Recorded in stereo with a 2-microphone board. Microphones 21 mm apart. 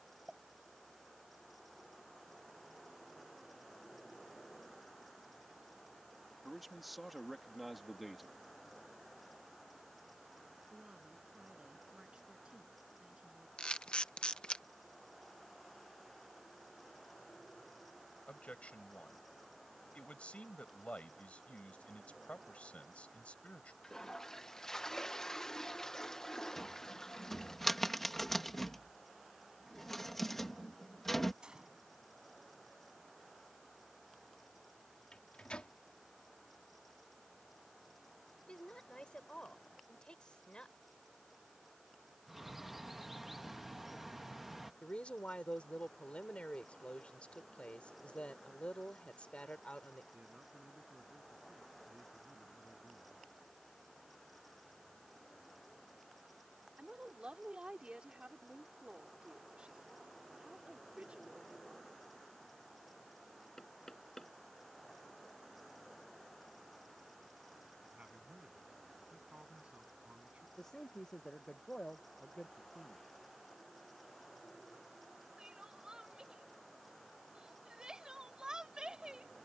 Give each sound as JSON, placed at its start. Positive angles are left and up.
{"t": 0.3, "sound": "a pop", "side_deg": -5}
{"t": 6.4, "sound": "a man speaking", "side_deg": -5}
{"t": 10.7, "sound": "a woman speaking", "side_deg": -55}
{"t": 13.6, "sound": "a camera shutter", "side_deg": 50}
{"t": 18.3, "sound": "a man speaking", "side_deg": 85}
{"t": 23.8, "sound": "a toilet flushing", "side_deg": 20}
{"t": 26.6, "sound": "a cupboard door", "side_deg": 10}
{"t": 31.4, "sound": "a gunshot", "side_deg": -45}
{"t": 35.1, "sound": "a microwave", "side_deg": 55}
{"t": 38.5, "sound": "a woman speaking", "side_deg": 50}
{"t": 42.3, "sound": "a bird", "side_deg": -10}
{"t": 44.8, "sound": "a woman speaking", "side_deg": 70}
{"t": 50.1, "sound": "a man speaking", "side_deg": -80}
{"t": 56.8, "sound": "a woman speaking", "side_deg": -60}
{"t": 63.6, "sound": "knocking", "side_deg": 20}
{"t": 67.8, "sound": "a man speaking", "side_deg": -65}
{"t": 70.6, "sound": "a man speaking", "side_deg": 35}
{"t": 75.4, "sound": "crying", "side_deg": -40}